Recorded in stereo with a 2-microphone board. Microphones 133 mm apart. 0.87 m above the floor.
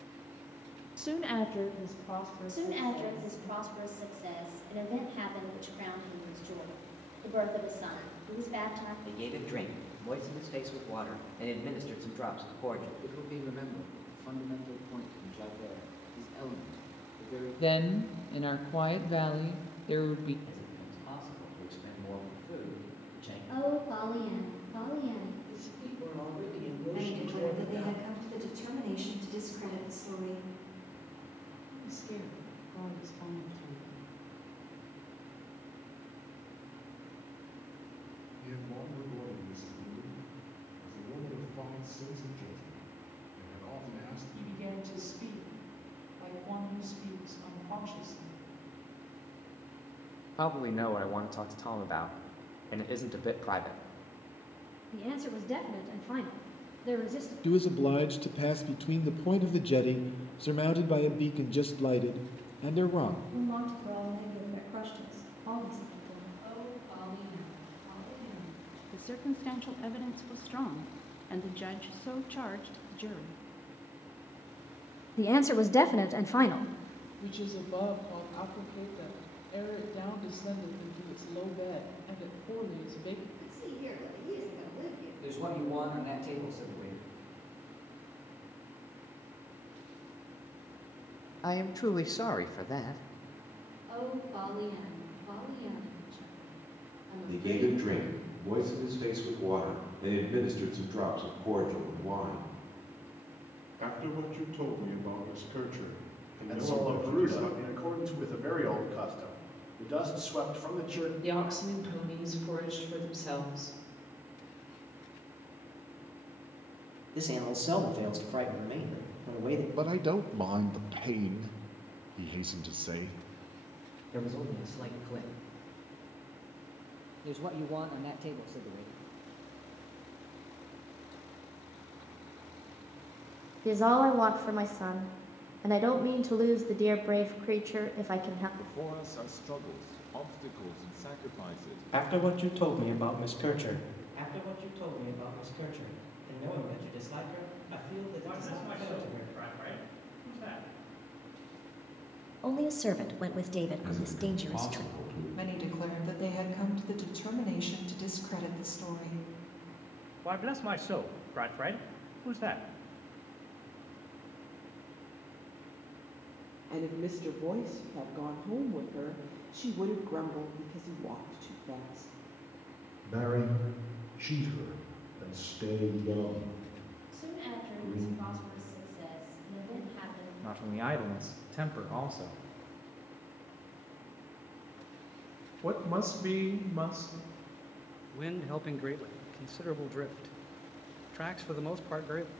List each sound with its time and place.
1.0 s a woman speaking: 10° right (ahead or behind), 0.5 m; by 3.5 s 30° left (ahead or behind), 2.5 m
2.5 s a woman speaking: 75° right (ahead or behind), 1.8 m
9.1 s a man speaking: 10° left (ahead or behind), 1.5 m
13.0 s a man speaking: 5° left (ahead or behind), 2.0 m
17.6 s a woman speaking: 45° left (ahead or behind), 0.6 m
20.4 s a man speaking: 40° left (ahead or behind), 2.5 m
23.5 s a woman speaking: 35° left (ahead or behind), 1.4 m
25.5 s a woman speaking: centre (ahead or behind), 3.5 m
26.9 s a woman speaking: 65° right (ahead or behind), 3 m
31.7 s a woman speaking: 25° left (ahead or behind), 2.5 m
38.4 s a man speaking: 10° right (ahead or behind), 2.0 m
44.3 s a woman speaking: 70° right (ahead or behind), 5 m
50.4 s a man speaking: 30° left (ahead or behind), 0.7 m
54.9 s a woman speaking: centre (ahead or behind), 1.0 m
57.4 s a man speaking: 45° left (ahead or behind), 0.6 m
63.3 s a woman speaking: 50° right (ahead or behind), 1.5 m
66.4 s a woman speaking: 55° right (ahead or behind), 4.5 m
68.9 s a woman speaking: 10° left (ahead or behind), 0.6 m
75.2 s a woman speaking: 25° left (ahead or behind), 0.6 m
77.2 s a woman speaking: 35° left (ahead or behind), 1.4 m
83.4 s a woman speaking: 60° right (ahead or behind), 5.5 m
85.2 s a man speaking: 55° right (ahead or behind), 5.5 m
91.4 s a man speaking: 30° left (ahead or behind), 0.5 m
93.9 s a woman speaking: 40° right (ahead or behind), 3 m
97.3 s a man speaking: 35° right (ahead or behind), 1.8 m
103.8 s a man speaking: 75° right (ahead or behind), 3.5 m
106.5 s a man speaking: 5° right (ahead or behind), 2 m
111.2 s a woman speaking: centre (ahead or behind), 4 m
117.2 s a man speaking: 45° right (ahead or behind), 1.7 m
119.7 s a man speaking: 40° right (ahead or behind), 0.5 m
124.1 s a man speaking: 5° right (ahead or behind), 1.6 m
127.2 s a man speaking: 50° right (ahead or behind), 0.6 m
133.7 s a woman speaking: 20° right (ahead or behind), 0.6 m
138.6 s a man speaking: 20° left (ahead or behind), 0.8 m
141.9 s a man speaking: 45° left (ahead or behind), 1.3 m
144.2 s a man speaking: 60° right (ahead or behind), 3.5 m
148.2 s a man speaking: 25° right (ahead or behind), 5.5 m
152.4 s a woman speaking: centre (ahead or behind), 0.8 m
153.8 s a man speaking: 5° right (ahead or behind), 4.5 m
155.3 s a woman speaking: 40° left (ahead or behind), 1.5 m
160.2 s a man speaking: 20° right (ahead or behind), 0.7 m
166.7 s a woman speaking: 25° right (ahead or behind), 0.9 m
173.1 s a man speaking: 20° right (ahead or behind), 3 m
177.1 s a woman speaking: 30° right (ahead or behind), 5.5 m
180.4 s a man speaking: 10° right (ahead or behind), 0.6 m
185.6 s a woman speaking: 20° right (ahead or behind), 0.8 m
188.1 s a man speaking: 5° left (ahead or behind), 0.5 m